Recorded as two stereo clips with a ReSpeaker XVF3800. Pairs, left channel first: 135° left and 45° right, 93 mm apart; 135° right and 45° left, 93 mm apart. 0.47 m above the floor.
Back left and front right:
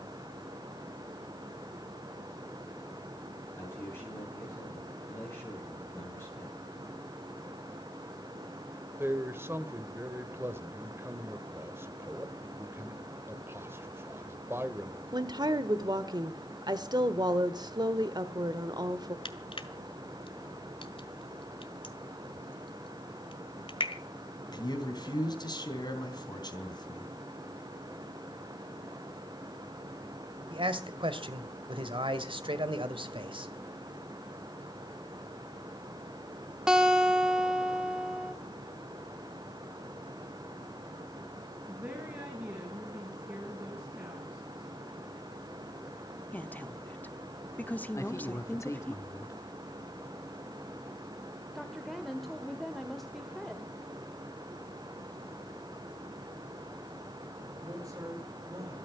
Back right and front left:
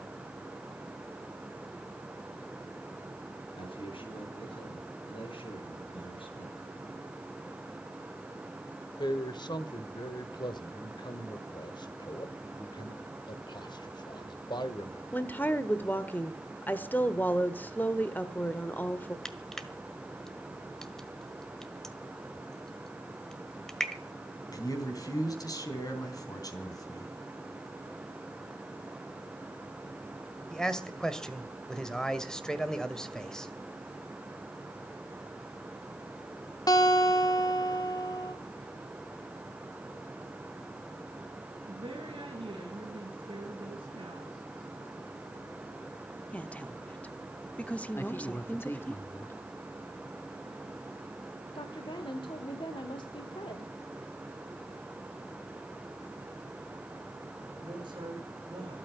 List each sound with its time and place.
3.5 s a man speaking: 160° right, 8 m
9.0 s a man speaking: 105° right, 1.5 m
15.1 s a woman speaking: 70° right, 1.1 m
19.2 s crushing: 140° left, 1.6 m
24.5 s a man speaking: 175° left, 3.5 m
30.5 s a man speaking: 50° right, 1.8 m
36.7 s a guitar: 125° right, 1.7 m
41.7 s a woman speaking: 10° left, 5.5 m
46.3 s a woman speaking: 175° left, 0.8 m
47.9 s a man speaking: 170° left, 0.9 m
51.5 s a woman speaking: 135° right, 1.3 m
57.6 s a man speaking: 5° left, 9 m